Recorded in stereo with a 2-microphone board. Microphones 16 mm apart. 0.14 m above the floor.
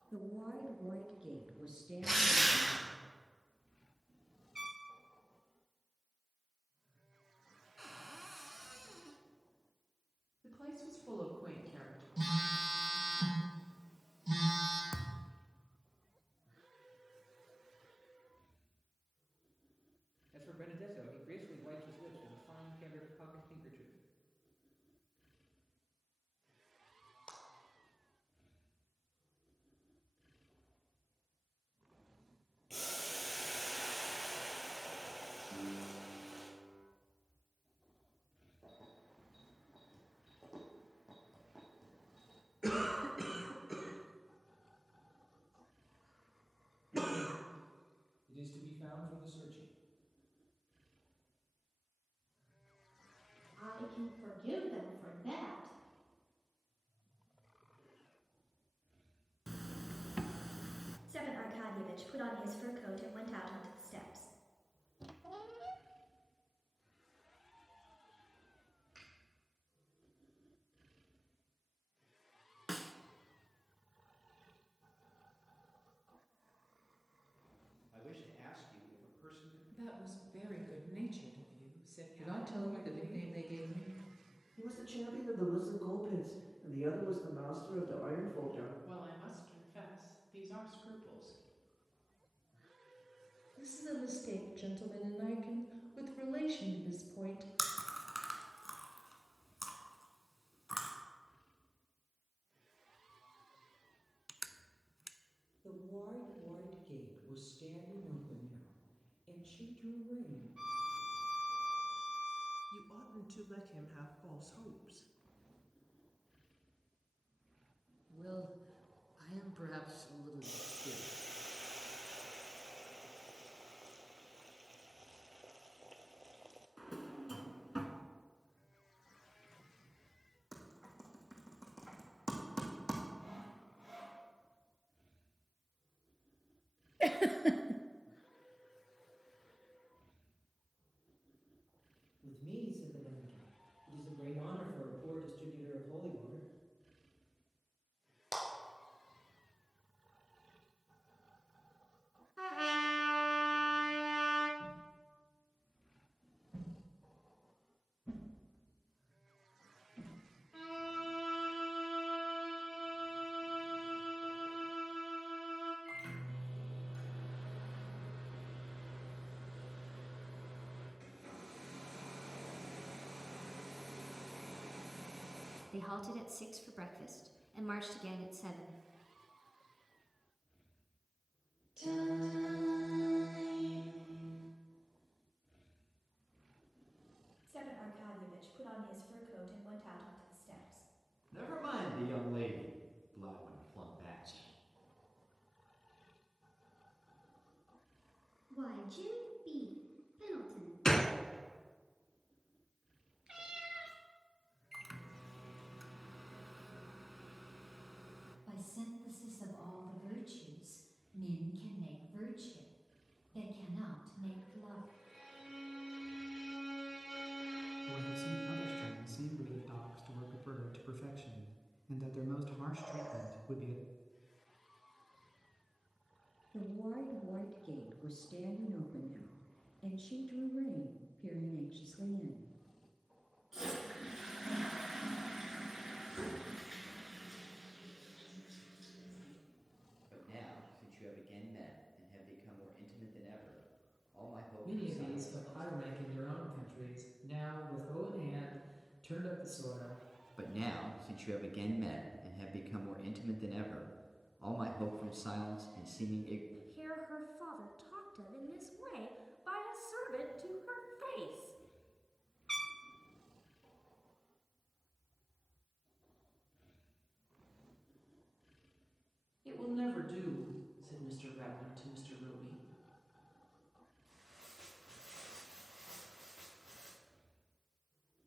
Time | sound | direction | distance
0.1 | a woman speaking | 25° right (ahead or behind) | 1.7 m
2.0 | a drill | 10° right (ahead or behind) | 2.5 m
4.5 | a trumpet | 60° right (ahead or behind) | 1.7 m
7.8 | a cupboard door | 10° right (ahead or behind) | 1.2 m
10.4 | a woman speaking | 60° right (ahead or behind) | 5 m
12.2 | a phone buzzing | 35° right (ahead or behind) | 3 m
14.9 | a thud | 5° right (ahead or behind) | 0.8 m
20.3 | a man speaking | 20° left (ahead or behind) | 3 m
27.3 | a clap | 55° left (ahead or behind) | 2 m
32.7 | boiling | 5° left (ahead or behind) | 2 m
35.5 | a piano | 35° right (ahead or behind) | 2.5 m
38.6 | keys jangling | 25° right (ahead or behind) | 4.5 m
42.6 | a cough | 35° right (ahead or behind) | 3 m
48.3 | a man speaking | 20° right (ahead or behind) | 4 m
53.6 | a woman speaking | 75° right (ahead or behind) | 5.5 m
59.5 | a zipper | 25° right (ahead or behind) | 0.5 m
61.1 | a woman speaking | 50° right (ahead or behind) | 2.5 m
65.0 | a squeak | 25° left (ahead or behind) | 0.5 m
69.0 | a finger snap | 70° right (ahead or behind) | 5 m
72.7 | a snare drum | 20° left (ahead or behind) | 0.7 m
77.9 | a man speaking | 5° right (ahead or behind) | 4 m
79.7 | a woman speaking | centre (ahead or behind) | 2.5 m
82.2 | a woman speaking | 20° right (ahead or behind) | 2.5 m
84.6 | a man speaking | 25° right (ahead or behind) | 5 m
88.8 | a woman speaking | 65° right (ahead or behind) | 4 m
93.6 | a woman speaking | 50° left (ahead or behind) | 2.5 m
97.6 | chewing | 20° right (ahead or behind) | 1.5 m
104.3 | crushing | centre (ahead or behind) | 0.5 m
105.6 | a woman speaking | 30° left (ahead or behind) | 4 m
110.6 | a violin | 50° right (ahead or behind) | 2.5 m
112.7 | a woman speaking | 25° left (ahead or behind) | 1.4 m
118.1 | a man speaking | 20° right (ahead or behind) | 1.5 m
120.4 | boiling | 40° left (ahead or behind) | 0.9 m
126.8 | a drawer | 15° right (ahead or behind) | 1.0 m
130.5 | typing on a keyboard | 25° left (ahead or behind) | 2.5 m
133.2 | sawing | 60° right (ahead or behind) | 3.5 m
137.0 | a giggle | 25° left (ahead or behind) | 0.7 m
142.2 | a man speaking | 15° left (ahead or behind) | 4.5 m
148.3 | a clap | centre (ahead or behind) | 2.5 m
152.4 | a trumpet | 15° right (ahead or behind) | 1.2 m
154.6 | a whoosh | 75° right (ahead or behind) | 3.5 m
160.5 | a violin | 65° right (ahead or behind) | 3 m
165.8 | a microwave | 55° right (ahead or behind) | 3 m
171.0 | a hair dryer | 55° right (ahead or behind) | 2.5 m
175.7 | a woman speaking | 5° right (ahead or behind) | 1.1 m
181.8 | singing | 45° right (ahead or behind) | 3.5 m
187.5 | a woman speaking | 15° left (ahead or behind) | 4.5 m
191.3 | a man speaking | 10° right (ahead or behind) | 1.9 m
194.2 | whispering | 30° right (ahead or behind) | 1.9 m
198.5 | a woman speaking | 45° right (ahead or behind) | 2.5 m
200.8 | a gunshot | 35° left (ahead or behind) | 0.8 m
203.3 | a cat meowing | 55° right (ahead or behind) | 1.4 m
204.7 | a microwave | 25° right (ahead or behind) | 0.9 m
208.5 | a woman speaking | 20° right (ahead or behind) | 4.5 m
214.9 | a violin | 70° right (ahead or behind) | 3.5 m
217.9 | a man speaking | 20° left (ahead or behind) | 1.6 m
222.8 | a bird | 55° right (ahead or behind) | 4 m
226.5 | a woman speaking | 50° left (ahead or behind) | 1.8 m
233.5 | a toilet flushing | 30° right (ahead or behind) | 2.5 m
240.1 | a man speaking | 10° right (ahead or behind) | 3 m
244.7 | a man speaking | 35° left (ahead or behind) | 4 m
250.4 | a man speaking | 15° right (ahead or behind) | 1.5 m
256.5 | a woman speaking | 5° right (ahead or behind) | 1.3 m
262.5 | a trumpet | 60° left (ahead or behind) | 0.7 m
269.4 | a woman speaking | 10° right (ahead or behind) | 5 m
274.1 | tearing paper | 65° right (ahead or behind) | 4 m